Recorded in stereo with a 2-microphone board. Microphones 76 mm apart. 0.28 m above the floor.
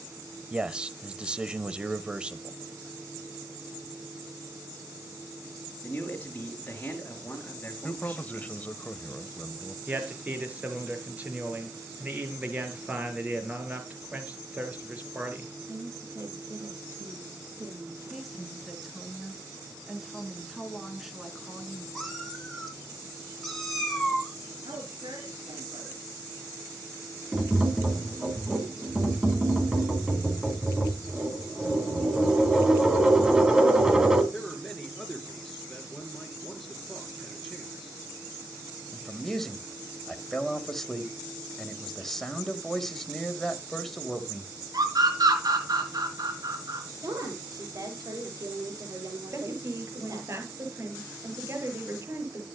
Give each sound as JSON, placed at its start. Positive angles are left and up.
{"t": 0.5, "sound": "a man speaking", "side_deg": -15, "distance_m": 0.9}
{"t": 5.8, "sound": "a man speaking", "side_deg": 20, "distance_m": 5.5}
{"t": 7.8, "sound": "a man speaking", "side_deg": 20, "distance_m": 1.0}
{"t": 9.9, "sound": "a man speaking", "side_deg": -20, "distance_m": 4.5}
{"t": 15.7, "sound": "a woman speaking", "side_deg": -40, "distance_m": 4.0}
{"t": 18.1, "sound": "a woman speaking", "side_deg": 0, "distance_m": 3.0}
{"t": 21.9, "sound": "a cat meowing", "side_deg": 0, "distance_m": 6.0}
{"t": 24.6, "sound": "a woman speaking", "side_deg": -75, "distance_m": 4.0}
{"t": 27.3, "sound": "tapping", "side_deg": -10, "distance_m": 3.0}
{"t": 34.3, "sound": "a man speaking", "side_deg": 5, "distance_m": 4.5}
{"t": 38.9, "sound": "a man speaking", "side_deg": 5, "distance_m": 1.6}
{"t": 44.7, "sound": "a scream", "side_deg": -55, "distance_m": 3.5}
{"t": 47.0, "sound": "a woman speaking", "side_deg": -45, "distance_m": 6.5}
{"t": 49.3, "sound": "a woman speaking", "side_deg": -35, "distance_m": 6.0}